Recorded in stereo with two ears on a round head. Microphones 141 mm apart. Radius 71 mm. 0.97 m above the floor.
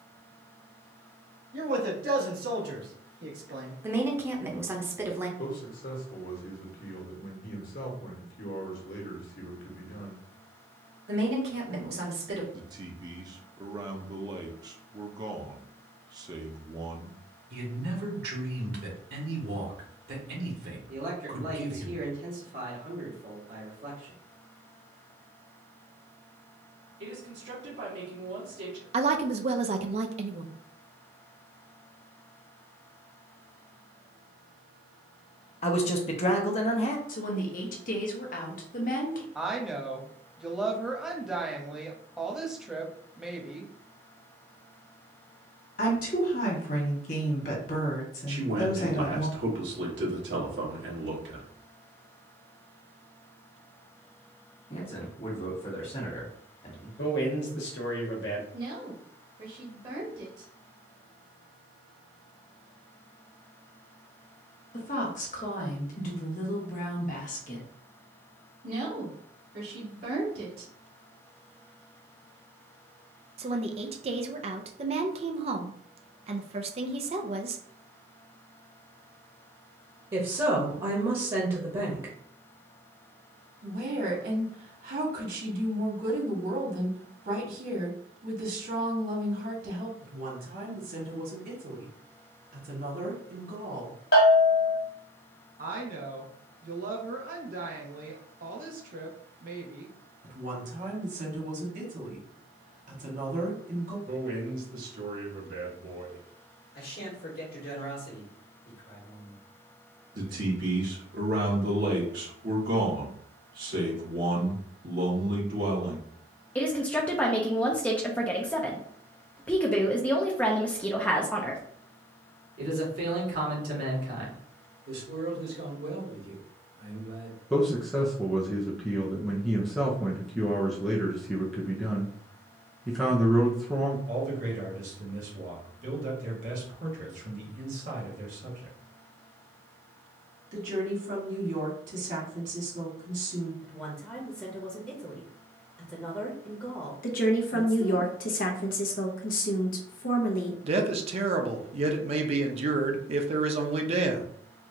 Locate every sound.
1.5 s a man speaking: 60° right (ahead or behind), 1.6 m; by 3.7 s 65° right (ahead or behind), 1.6 m
3.8 s a woman speaking: 15° right (ahead or behind), 0.8 m
5.4 s a man speaking: 65° left (ahead or behind), 1.3 m
11.1 s a woman speaking: 75° right (ahead or behind), 2 m
12.5 s a man speaking: 25° right (ahead or behind), 0.7 m
17.5 s a man speaking: 70° right (ahead or behind), 1.7 m
20.9 s a man speaking: 50° right (ahead or behind), 1.3 m
27.0 s a woman speaking: 80° right, 1.9 m
28.9 s a woman speaking: 40° right (ahead or behind), 0.6 m
35.6 s a man speaking: 45° left (ahead or behind), 0.7 m
37.1 s a woman speaking: 55° left (ahead or behind), 1.0 m
39.4 s a woman speaking: 5° right (ahead or behind), 0.9 m
45.8 s a woman speaking: 60° left (ahead or behind), 1.6 m
48.3 s a man speaking: 80° right, 1.8 m
54.7 s a man speaking: 40° left (ahead or behind), 1.5 m
57.0 s a man speaking: 85° left, 1.3 m
58.5 s a woman speaking: 30° right (ahead or behind), 1.0 m
64.7 s a woman speaking: 50° left (ahead or behind), 1.3 m
68.6 s a woman speaking: 70° right (ahead or behind), 2.5 m
73.4 s a woman speaking: 40° right (ahead or behind), 0.6 m
80.1 s a woman speaking: 30° right (ahead or behind), 0.9 m
83.6 s a woman speaking: 60° right (ahead or behind), 1.7 m
90.0 s a woman speaking: 65° right (ahead or behind), 2 m
94.1 s a bell: 65° left (ahead or behind), 1.5 m
95.6 s a woman speaking: 55° right (ahead or behind), 1.2 m
100.2 s a woman speaking: 50° right (ahead or behind), 1.7 m
104.1 s a man speaking: 60° right (ahead or behind), 1.9 m
106.8 s a man speaking: 65° left (ahead or behind), 1.4 m
110.2 s a man speaking: 60° right (ahead or behind), 2.5 m
116.5 s a woman speaking: 10° left (ahead or behind), 0.6 m
122.6 s a man speaking: 70° right (ahead or behind), 2.5 m
124.9 s a man speaking: 65° right (ahead or behind), 2 m
127.5 s a man speaking: centre (ahead or behind), 0.7 m
134.1 s a man speaking: 50° right (ahead or behind), 1.6 m
140.5 s a woman speaking: 50° right (ahead or behind), 1.8 m
143.6 s a woman speaking: 5° left (ahead or behind), 0.8 m
147.0 s a woman speaking: 60° left (ahead or behind), 0.9 m
150.6 s a man speaking: 40° right (ahead or behind), 0.7 m